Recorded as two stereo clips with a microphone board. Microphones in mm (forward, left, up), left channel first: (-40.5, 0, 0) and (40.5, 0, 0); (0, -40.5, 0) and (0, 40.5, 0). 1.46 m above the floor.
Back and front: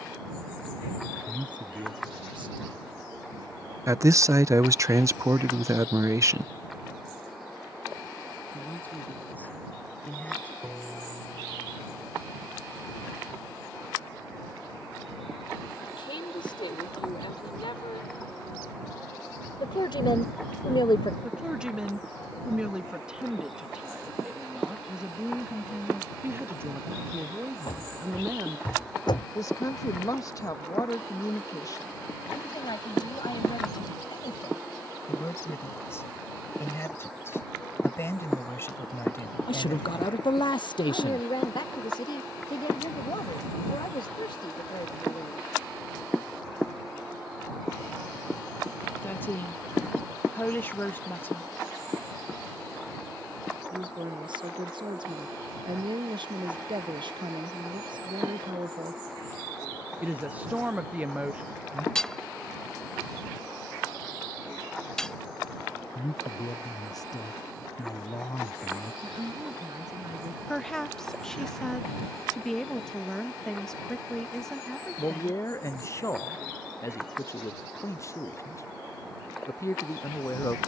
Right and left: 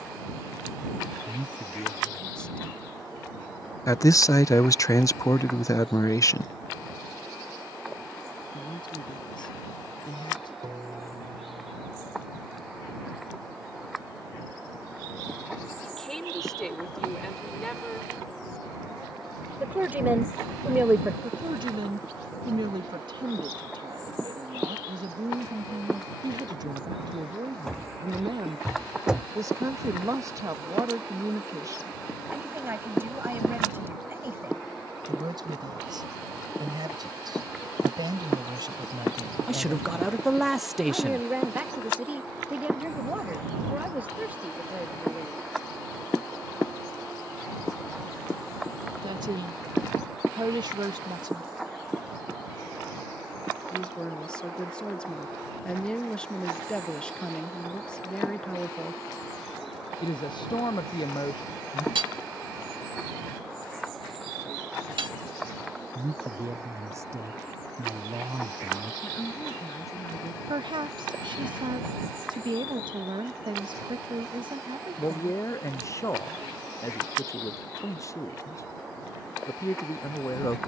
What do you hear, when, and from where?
1.3 s a man speaking: 35° left; by 3.8 s 20° right
3.9 s a man speaking: 45° right
8.5 s a man speaking: 110° right
10.6 s a piano: 60° left
15.8 s a woman speaking: 175° right
19.6 s a woman speaking: 160° left
21.2 s a woman speaking: 80° left
26.2 s a woman speaking: 60° left
27.7 s running footsteps: 175° right; by 29.2 s 170° left
29.4 s a woman speaking: 135° left
32.3 s a woman speaking: 150° left
35.1 s a man speaking: 120° left
39.5 s a man speaking: straight behind
40.9 s a woman speaking: 160° left
49.0 s a woman speaking: 115° left
53.7 s a woman speaking: 10° right
60.0 s a woman speaking: 70° right
62.0 s hammering: 100° left
66.0 s a man speaking: 140° left
69.0 s a woman speaking: 40° right
70.5 s a woman speaking: 95° left
75.0 s a man speaking: 135° right